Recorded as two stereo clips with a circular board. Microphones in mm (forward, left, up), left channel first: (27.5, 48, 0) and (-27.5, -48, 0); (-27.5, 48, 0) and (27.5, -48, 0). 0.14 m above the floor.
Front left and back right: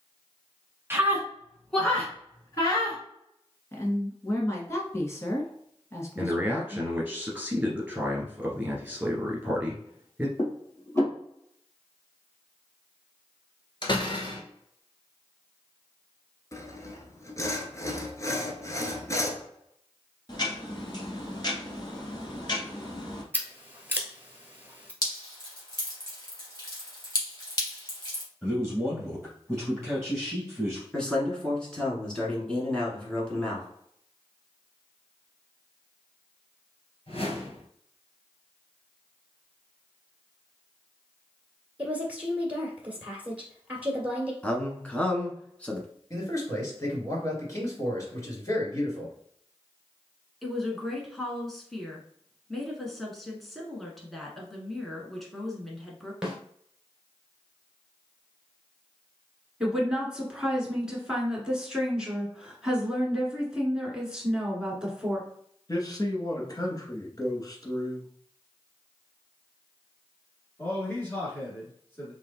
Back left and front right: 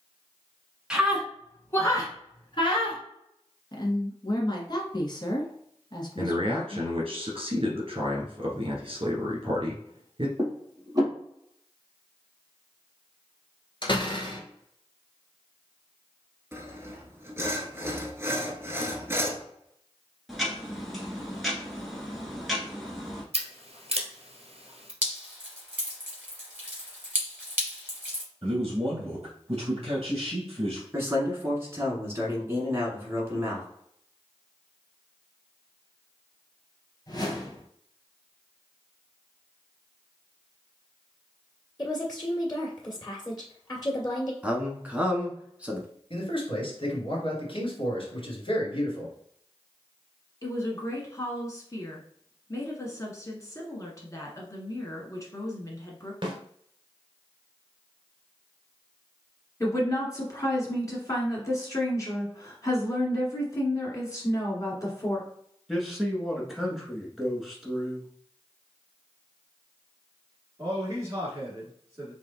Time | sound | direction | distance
0.9 | a scream | 130° right | 1.5 m
3.7 | a woman speaking | 110° left | 1.4 m
6.2 | a man speaking | 45° right | 2 m
10.4 | dishes clattering | 5° right | 2.5 m
13.8 | a door slam | 90° left | 1.5 m
16.5 | sawing | 5° left | 0.9 m
20.3 | ticking | 30° left | 1.4 m
23.3 | scissors | 50° right | 1.2 m
25.0 | dripping | 10° left | 3 m
28.4 | a man speaking | 25° right | 2.5 m
30.9 | a man speaking | 15° right | 1.4 m
37.1 | a whoosh | 75° left | 1.6 m
41.8 | a woman speaking | 165° left | 1.7 m
44.4 | a man speaking | straight ahead | 1.1 m
46.1 | a man speaking | 110° left | 2 m
50.4 | a woman speaking | 150° left | 1.4 m
56.2 | a snare drum | 40° right | 1.5 m
59.6 | a woman speaking | 160° left | 1.7 m
65.7 | a man speaking | 25° left | 1.4 m
70.6 | a man speaking | 10° right | 1.9 m